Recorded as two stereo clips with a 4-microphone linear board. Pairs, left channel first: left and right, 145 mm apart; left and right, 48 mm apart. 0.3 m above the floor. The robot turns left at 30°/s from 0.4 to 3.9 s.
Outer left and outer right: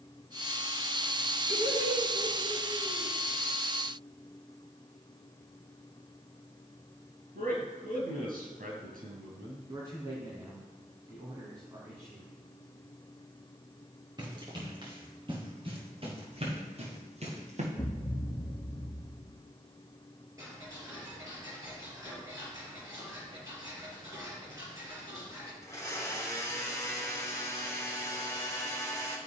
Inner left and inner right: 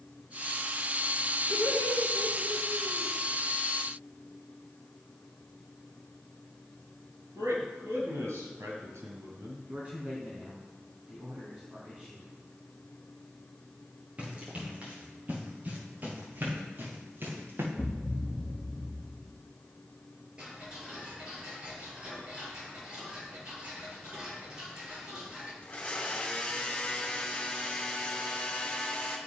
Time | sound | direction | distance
1.5 | laughter | 85° left | 3 m
7.3 | a man speaking | 75° right (ahead or behind) | 6 m
9.7 | a man speaking | 25° right (ahead or behind) | 3.5 m
14.2 | running footsteps | 30° right (ahead or behind) | 6.5 m
17.8 | a thud | 25° left (ahead or behind) | 1.8 m
20.4 | ticking | 20° right (ahead or behind) | 6.5 m
25.6 | a blender | 25° left (ahead or behind) | 3 m